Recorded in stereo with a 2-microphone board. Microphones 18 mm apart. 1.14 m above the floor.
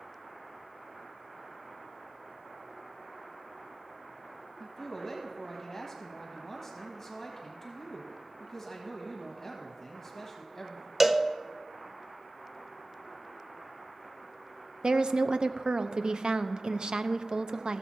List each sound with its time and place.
4.6 s a man speaking: 20° left (ahead or behind), 1.3 m
11.0 s a cowbell: 20° right (ahead or behind), 0.5 m
14.8 s a woman speaking: 60° right (ahead or behind), 0.5 m